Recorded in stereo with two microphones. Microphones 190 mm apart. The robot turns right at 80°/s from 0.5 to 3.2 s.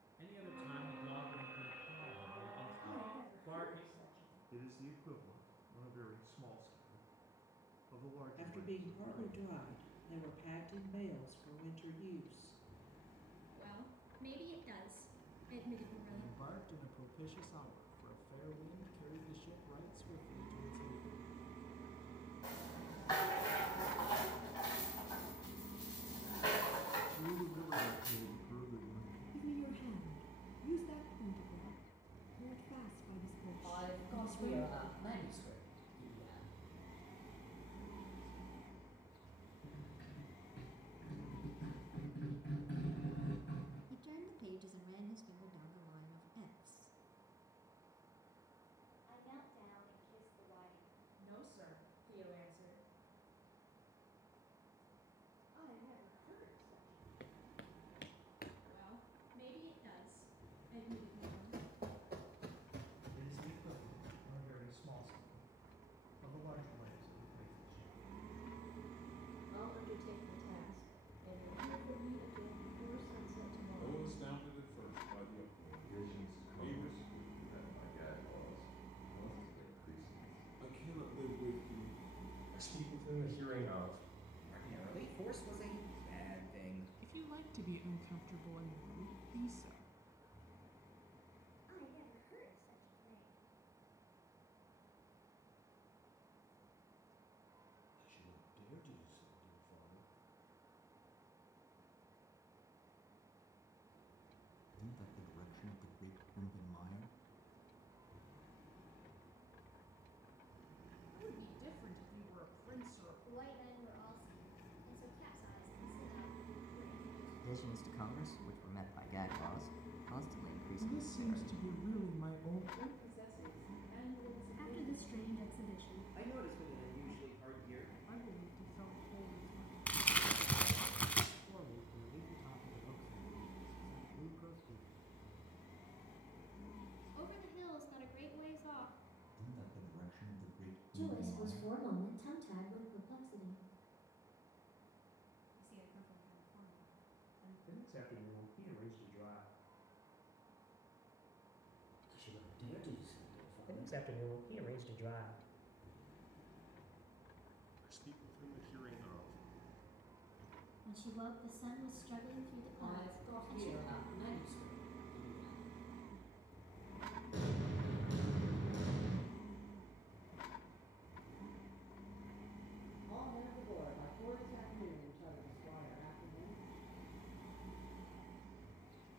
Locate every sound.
0.2 s a man speaking: 15° right, 3 m; by 3.8 s 160° right, 3 m
2.8 s a woman speaking: 125° left, 7.5 m; by 4.4 s 155° left, 7.5 m
4.5 s a man speaking: 15° right (ahead or behind), 1.7 m
8.4 s a woman speaking: 35° left (ahead or behind), 2 m
13.6 s a woman speaking: 50° right (ahead or behind), 2.5 m
16.1 s a man speaking: 25° left (ahead or behind), 1.4 m
22.4 s a rattle: 20° left (ahead or behind), 6.5 m
27.1 s a man speaking: 15° left (ahead or behind), 1.7 m
29.3 s a woman speaking: 35° left (ahead or behind), 1.5 m
33.6 s a man speaking: 20° left (ahead or behind), 6.5 m
39.6 s cutlery clinking: 70° left (ahead or behind), 7 m
43.9 s a woman speaking: 25° right (ahead or behind), 1.6 m
49.1 s a woman speaking: 15° left (ahead or behind), 5 m
51.2 s a woman speaking: 65° right (ahead or behind), 5.5 m
55.5 s a woman speaking: 60° right (ahead or behind), 4.5 m
57.2 s footsteps: 70° left (ahead or behind), 1.0 m; by 58.6 s 50° left (ahead or behind), 1.3 m
58.7 s a woman speaking: 55° right (ahead or behind), 2.5 m
60.9 s running footsteps: 45° right (ahead or behind), 5.5 m; by 64.1 s 80° right, 4.5 m
63.1 s a man speaking: 65° right (ahead or behind), 6 m
69.5 s a woman speaking: 60° right (ahead or behind), 4 m
73.8 s a man speaking: 25° left (ahead or behind), 6 m
75.9 s a man speaking: 60° left (ahead or behind), 6 m
80.6 s a man speaking: 40° right (ahead or behind), 3 m
82.5 s a man speaking: 55° right (ahead or behind), 6 m
84.5 s a man speaking: centre (ahead or behind), 3.5 m
87.0 s a woman speaking: 15° right (ahead or behind), 1.2 m
91.7 s a woman speaking: 15° left (ahead or behind), 2.5 m
98.0 s a man speaking: 45° left (ahead or behind), 4.5 m
104.8 s a man speaking: 20° left (ahead or behind), 1.4 m
111.1 s a woman speaking: 20° right (ahead or behind), 1.8 m
113.2 s a woman speaking: 45° left (ahead or behind), 7 m
117.4 s a man speaking: 20° left (ahead or behind), 1.1 m
120.8 s a woman speaking: 20° left (ahead or behind), 1.1 m
122.7 s a woman speaking: 55° left (ahead or behind), 6.5 m
124.6 s a woman speaking: 10° left (ahead or behind), 1.1 m
126.2 s a man speaking: 15° right (ahead or behind), 4 m
128.1 s a woman speaking: 20° left (ahead or behind), 1.9 m
129.9 s crumpling: 10° left (ahead or behind), 0.9 m
131.3 s a man speaking: 15° right (ahead or behind), 1.2 m
137.2 s a woman speaking: 40° left (ahead or behind), 1.7 m
139.4 s a man speaking: 35° right (ahead or behind), 5 m
140.9 s a woman speaking: 60° left (ahead or behind), 6 m
145.6 s a woman speaking: 40° right (ahead or behind), 4.5 m
147.7 s a man speaking: 70° left (ahead or behind), 7 m
152.1 s a man speaking: 60° left (ahead or behind), 6.5 m
153.7 s a man speaking: 15° left (ahead or behind), 2 m
157.8 s a man speaking: centre (ahead or behind), 2.5 m
160.8 s a woman speaking: 30° right (ahead or behind), 1.7 m
162.8 s a man speaking: 60° left (ahead or behind), 6 m
167.3 s an explosion: 80° right, 3.5 m
173.1 s a man speaking: 35° left (ahead or behind), 2.5 m